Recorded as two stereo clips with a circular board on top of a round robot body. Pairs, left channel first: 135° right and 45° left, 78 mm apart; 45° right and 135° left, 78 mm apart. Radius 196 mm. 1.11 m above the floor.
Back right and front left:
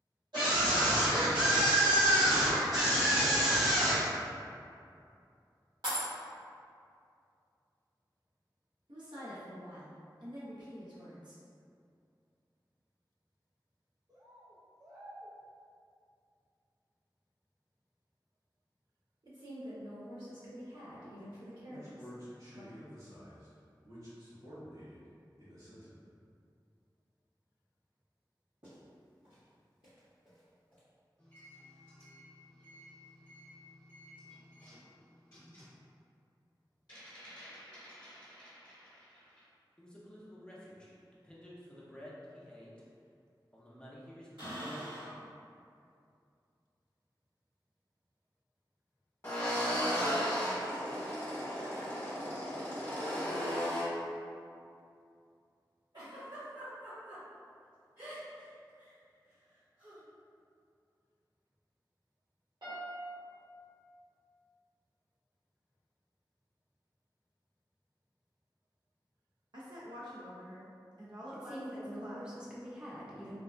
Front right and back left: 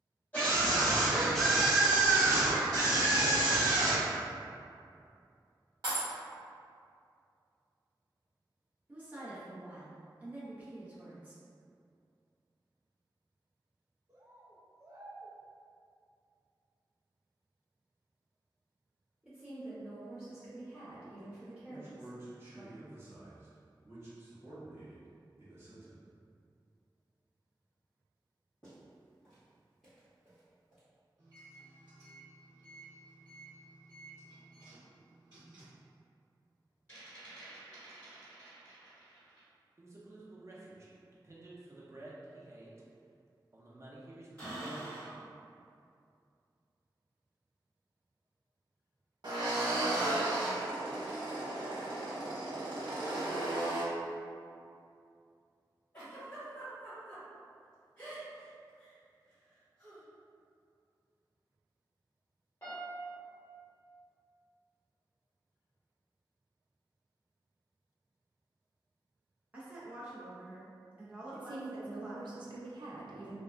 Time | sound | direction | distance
0.3 | a scream | 25° left | 1.3 m
5.8 | breaking glass | 85° left | 1.2 m
8.9 | a woman speaking | 65° left | 0.9 m
14.1 | a bird | 85° left | 0.6 m
19.2 | a woman speaking | 55° left | 1.8 m
21.7 | a man speaking | 75° left | 2.0 m
28.6 | footsteps | 30° left | 1.8 m
31.2 | a microwave | 165° left | 0.7 m
36.9 | a rattle | 105° right | 0.9 m
39.8 | a man speaking | 155° left | 0.7 m
44.4 | a cupboard door | 25° left | 1.9 m
49.2 | a drill | 165° left | 1.0 m
55.9 | a giggle | 20° left | 1.3 m
62.6 | a piano | 15° left | 1.0 m
69.5 | a woman speaking | 65° left | 0.6 m
71.3 | a woman speaking | 125° left | 0.7 m